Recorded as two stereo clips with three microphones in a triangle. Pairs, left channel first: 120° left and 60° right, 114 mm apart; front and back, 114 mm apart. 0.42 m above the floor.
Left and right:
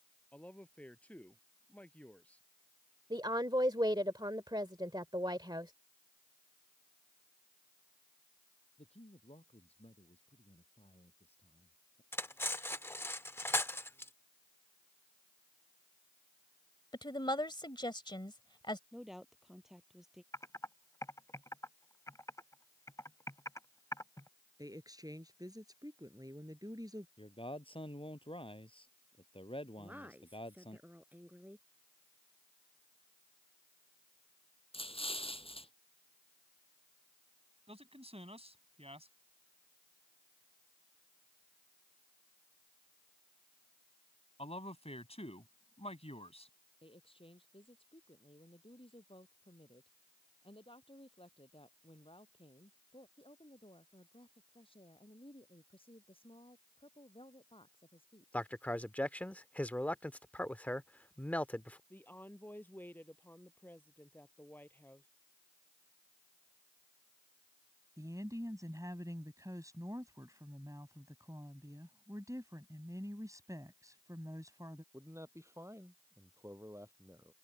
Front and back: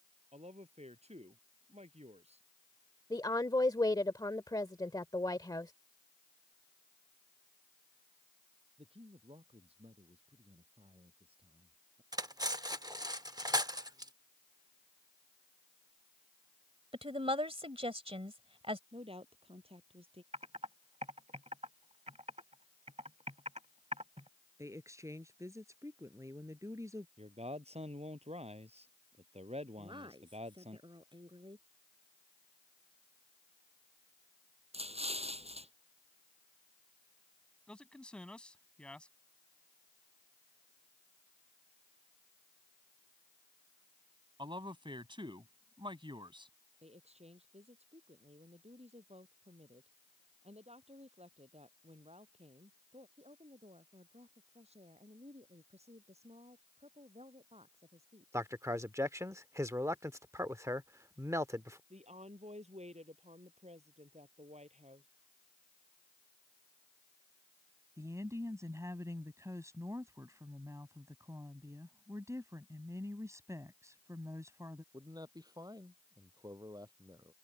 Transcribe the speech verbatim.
A love affair, too, like yours. The envoys waited upon the president at the White House. The King of Lachlan's mother was putting on a fire at this time. But to the mother's suggestions, as no doubt the contact was de- They exchanged visits frequently when the duties of your godson won't rise, but the red one rise, is the godson. Said the Earl angrily. Does it concern us? He asked. A love affair, too, like yours. They exchanged visits frequently when the duties of both permitted, and the doctor reflected that when Ralph came, Thor- he opened the door for a breath of fresh air and immediately perceived the small, purple velvet box at his feet. Doctor Carr's objections, his reluctance to part with her, melted before... The envoys waited upon the president at the White House. The Indians inhabiting the coast northward from the mouth of the Columbia were different in many respects from those farther. Wouldn't that be fine? And Clover laughed no.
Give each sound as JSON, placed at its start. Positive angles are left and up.
{"t": 0.3, "sound": "a man speaking", "azimuth_deg": -160}
{"t": 3.1, "sound": "a woman speaking", "azimuth_deg": -35}
{"t": 8.8, "sound": "a man speaking", "azimuth_deg": 150}
{"t": 12.1, "sound": "cutlery clinking", "azimuth_deg": 175}
{"t": 16.9, "sound": "a woman speaking", "azimuth_deg": 160}
{"t": 18.9, "sound": "a woman speaking", "azimuth_deg": -145}
{"t": 20.3, "sound": "typing on a keyboard", "azimuth_deg": 180}
{"t": 24.6, "sound": "a woman speaking", "azimuth_deg": -115}
{"t": 27.2, "sound": "a man speaking", "azimuth_deg": 160}
{"t": 29.8, "sound": "a woman speaking", "azimuth_deg": -135}
{"t": 34.7, "sound": "an explosion", "azimuth_deg": 155}
{"t": 37.7, "sound": "a man speaking", "azimuth_deg": -80}
{"t": 44.4, "sound": "a man speaking", "azimuth_deg": 140}
{"t": 46.8, "sound": "a woman speaking", "azimuth_deg": 160}
{"t": 53.2, "sound": "a woman speaking", "azimuth_deg": 160}
{"t": 58.3, "sound": "a man speaking", "azimuth_deg": 180}
{"t": 61.9, "sound": "a woman speaking", "azimuth_deg": -165}
{"t": 68.0, "sound": "a woman speaking", "azimuth_deg": -120}
{"t": 74.9, "sound": "a man speaking", "azimuth_deg": -125}